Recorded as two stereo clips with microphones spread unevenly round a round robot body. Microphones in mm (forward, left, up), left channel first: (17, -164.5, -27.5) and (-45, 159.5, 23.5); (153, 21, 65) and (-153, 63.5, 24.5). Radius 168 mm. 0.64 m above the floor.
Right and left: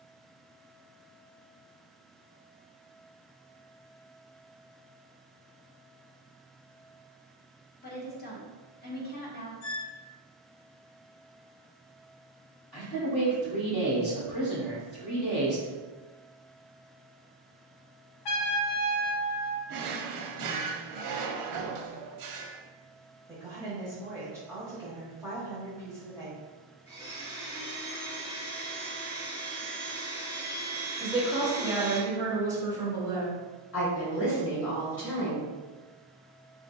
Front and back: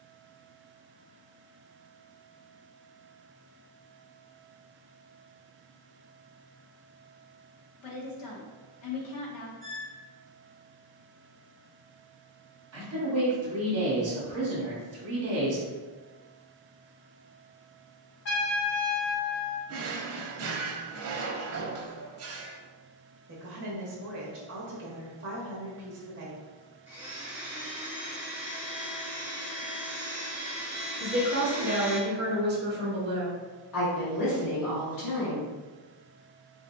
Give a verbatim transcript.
But it is done, and we cannot now. I've been awake three days, a prisoner, three days. They got in this voyage altogether five hundred pieces of egg. As they crossed the valley, he heard a whisper from below. I've been listening all the time.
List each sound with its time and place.
7.8 s a woman speaking: 25° right, 1.2 m
9.6 s a squeak: 120° right, 0.7 m
12.7 s a man speaking: 165° right, 1.3 m
18.2 s a trumpet: 55° right, 1.5 m
19.7 s a drawer: 135° left, 0.7 m
23.3 s a woman speaking: 170° right, 1.0 m
26.9 s a blender: 120° right, 1.2 m
31.0 s a woman speaking: 175° right, 1.3 m
33.7 s a woman speaking: 35° right, 1.5 m